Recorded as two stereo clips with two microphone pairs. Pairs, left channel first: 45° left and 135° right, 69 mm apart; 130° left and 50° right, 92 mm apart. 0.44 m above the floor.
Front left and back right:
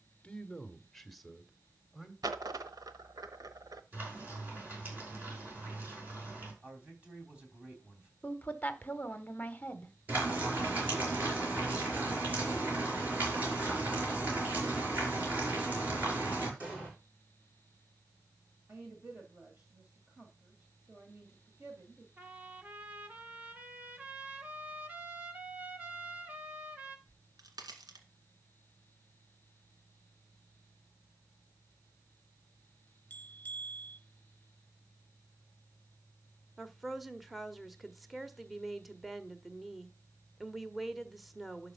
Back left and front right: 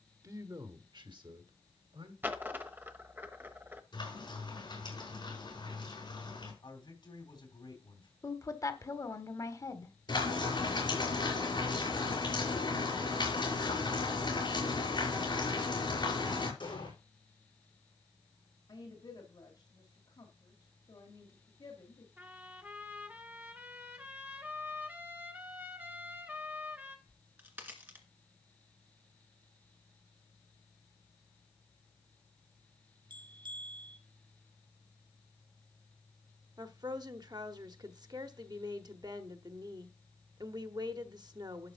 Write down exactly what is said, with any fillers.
Do you know, she said, I... Our victory was a great one. Who put that pillow under my head? I ain't a bit obliged to Mister Comfort, so I mean to forgive him. But... Our frozen trousers could scarcely be made to bend at the knee, and we waded the snow with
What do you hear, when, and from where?
0.2 s a man speaking: 20° right, 0.9 m; by 2.1 s 50° right, 1.8 m
2.2 s a dropped coin: 120° right, 0.9 m
3.9 s frying: 165° left, 6 m
6.6 s a man speaking: 155° left, 4 m
8.2 s a woman speaking: 100° left, 1.2 m
10.1 s frying: 160° left, 5.5 m
16.6 s an explosion: 160° left, 6.5 m
18.7 s a woman speaking: 160° left, 1.9 m
22.2 s a trumpet: 100° right, 1.3 m
27.1 s a crack: 120° right, 1.9 m
33.1 s a bell: 25° right, 1.9 m
36.6 s a woman speaking: 45° right, 1.0 m